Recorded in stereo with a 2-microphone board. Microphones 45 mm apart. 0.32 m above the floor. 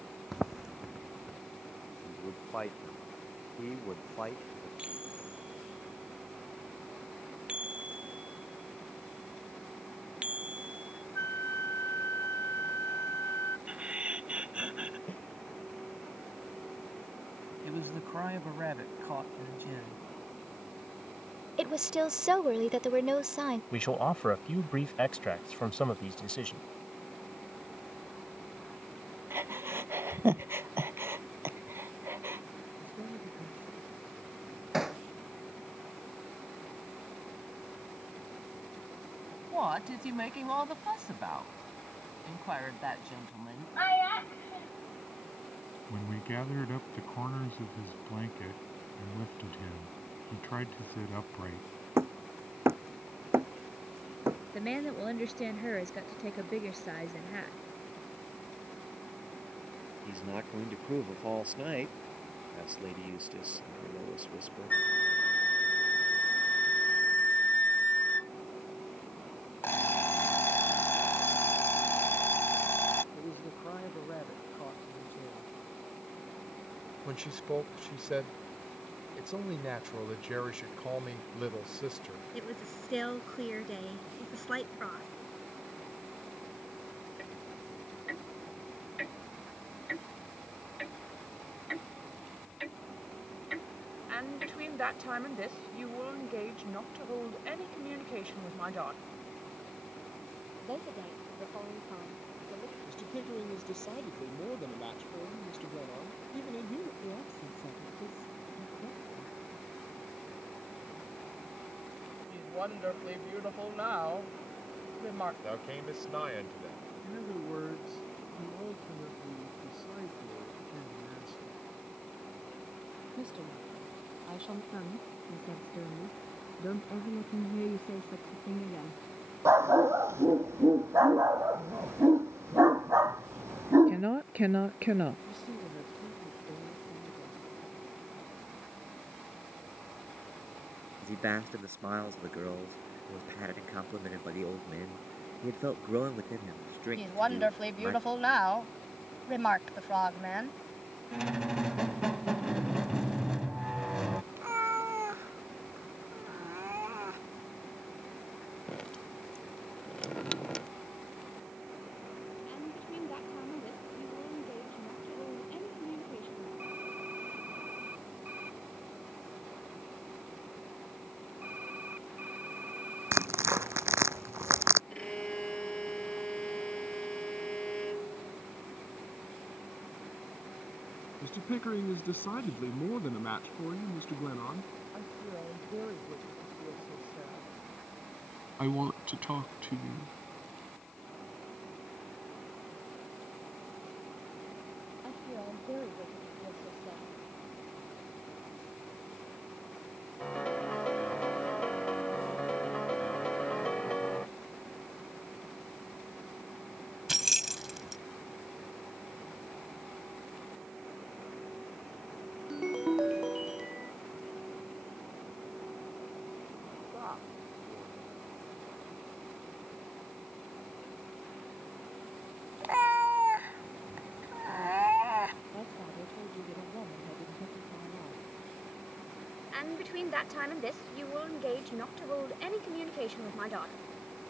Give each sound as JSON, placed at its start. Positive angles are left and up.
{"t": 0.3, "sound": "footsteps", "side_deg": 0}
{"t": 2.0, "sound": "a man speaking", "side_deg": 20}
{"t": 4.8, "sound": "a chime", "side_deg": -25}
{"t": 11.2, "sound": "a flute", "side_deg": 70}
{"t": 13.7, "sound": "laughter", "side_deg": -25}
{"t": 15.1, "sound": "a snare drum", "side_deg": 35}
{"t": 17.6, "sound": "a man speaking", "side_deg": -55}
{"t": 21.6, "sound": "a woman speaking", "side_deg": -15}
{"t": 23.7, "sound": "a man speaking", "side_deg": 20}
{"t": 29.3, "sound": "breathing", "side_deg": -60}
{"t": 32.8, "sound": "a man speaking", "side_deg": -40}
{"t": 34.7, "sound": "hammering", "side_deg": -10}
{"t": 39.5, "sound": "a woman speaking", "side_deg": -20}
{"t": 43.8, "sound": "a child speaking", "side_deg": 50}
{"t": 45.9, "sound": "a man speaking", "side_deg": 45}
{"t": 52.0, "sound": "hammering", "side_deg": -75}
{"t": 54.5, "sound": "a woman speaking", "side_deg": 5}
{"t": 60.0, "sound": "a man speaking", "side_deg": -30}
{"t": 64.7, "sound": "a flute", "side_deg": 40}
{"t": 69.6, "sound": "an alarm clock", "side_deg": 60}
{"t": 73.1, "sound": "a man speaking", "side_deg": 50}
{"t": 77.0, "sound": "a man speaking", "side_deg": -20}
{"t": 82.3, "sound": "a woman speaking", "side_deg": 5}
{"t": 87.2, "sound": "ticking", "side_deg": -5}
{"t": 94.1, "sound": "a woman speaking", "side_deg": -25}
{"t": 100.6, "sound": "a woman speaking", "side_deg": -30}
{"t": 102.9, "sound": "a man speaking", "side_deg": 15}
{"t": 107.0, "sound": "a woman speaking", "side_deg": 60}
{"t": 112.3, "sound": "a woman speaking", "side_deg": -35}
{"t": 115.4, "sound": "a man speaking", "side_deg": -10}
{"t": 117.0, "sound": "a man speaking", "side_deg": -10}
{"t": 123.2, "sound": "a woman speaking", "side_deg": -25}
{"t": 124.7, "sound": "a woman speaking", "side_deg": 30}
{"t": 129.4, "sound": "a dog barking", "side_deg": -80}
{"t": 133.9, "sound": "a woman speaking", "side_deg": -35}
{"t": 135.3, "sound": "a woman speaking", "side_deg": 0}
{"t": 141.0, "sound": "a man speaking", "side_deg": -65}
{"t": 147.0, "sound": "a woman speaking", "side_deg": 5}
{"t": 151.1, "sound": "a squeak", "side_deg": -15}
{"t": 154.3, "sound": "a cat meowing", "side_deg": -70}
{"t": 158.7, "sound": "dripping", "side_deg": 20}
{"t": 162.5, "sound": "a woman speaking", "side_deg": 35}
{"t": 166.6, "sound": "typing on a keyboard", "side_deg": -35}
{"t": 173.1, "sound": "tearing paper", "side_deg": -85}
{"t": 174.9, "sound": "a violin", "side_deg": 25}
{"t": 181.2, "sound": "a man speaking", "side_deg": 50}
{"t": 184.9, "sound": "a woman speaking", "side_deg": -30}
{"t": 188.6, "sound": "a woman speaking", "side_deg": -35}
{"t": 195.0, "sound": "a woman speaking", "side_deg": -20}
{"t": 200.2, "sound": "a piano", "side_deg": 20}
{"t": 207.1, "sound": "keys jangling", "side_deg": -5}
{"t": 212.5, "sound": "a ringtone", "side_deg": -15}
{"t": 216.9, "sound": "a man speaking", "side_deg": -40}
{"t": 222.6, "sound": "a cat meowing", "side_deg": -50}
{"t": 225.5, "sound": "a woman speaking", "side_deg": 30}
{"t": 229.5, "sound": "a woman speaking", "side_deg": 0}